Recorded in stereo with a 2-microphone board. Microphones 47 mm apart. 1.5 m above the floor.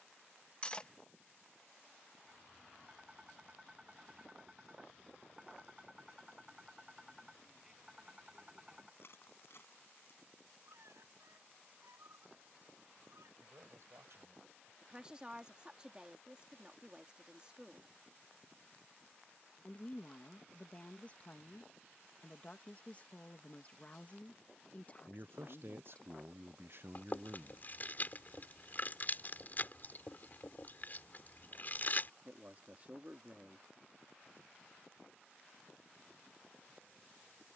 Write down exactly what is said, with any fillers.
Precious hours of such a day as this could not be wasted in school. And meanwhile, the band was playing, and the darkness was full of the most rousing, intoxicating... On your first day at school, you'll be shown your room. It was the silver gray.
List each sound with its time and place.
0.6 s cutlery clinking: 20° left (ahead or behind)
2.3 s tapping: 15° right (ahead or behind)
9.0 s crushing: 55° left (ahead or behind)
10.6 s a squeak: 85° right
13.4 s a man speaking: 75° right (ahead or behind)
14.8 s a woman speaking: 20° right (ahead or behind)
19.6 s a woman speaking: 30° left (ahead or behind)
25.1 s a man speaking: 50° right (ahead or behind)
26.9 s chewing: 40° left (ahead or behind)
32.2 s a man speaking: 40° right (ahead or behind)